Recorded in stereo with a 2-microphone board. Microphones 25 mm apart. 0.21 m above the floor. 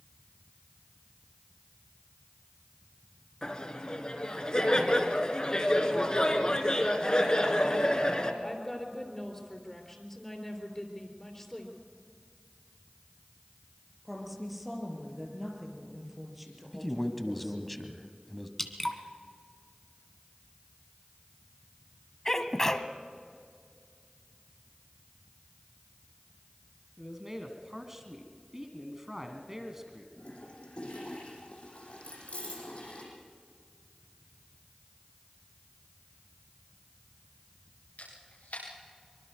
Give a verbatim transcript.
I've got a good nose for directions, and I never did need much sleep. Promise me solemnly that nothing will influence you to hold. He went to his own chair and was. It was made of parched wheat, beaten and fried in bear's grease.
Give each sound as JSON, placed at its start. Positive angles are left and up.
{"t": 3.4, "sound": "laughter", "side_deg": 30, "distance_m": 3.0}
{"t": 8.4, "sound": "a woman speaking", "side_deg": 10, "distance_m": 3.5}
{"t": 14.1, "sound": "a woman speaking", "side_deg": 0, "distance_m": 5.5}
{"t": 16.7, "sound": "a man speaking", "side_deg": 0, "distance_m": 1.6}
{"t": 18.6, "sound": "dripping", "side_deg": 15, "distance_m": 1.9}
{"t": 22.2, "sound": "a sneeze", "side_deg": 15, "distance_m": 1.1}
{"t": 27.0, "sound": "a man speaking", "side_deg": -10, "distance_m": 1.9}
{"t": 30.2, "sound": "a toilet flushing", "side_deg": 55, "distance_m": 6.5}
{"t": 32.0, "sound": "keys jangling", "side_deg": 65, "distance_m": 5.5}
{"t": 38.0, "sound": "a camera shutter", "side_deg": 90, "distance_m": 8.0}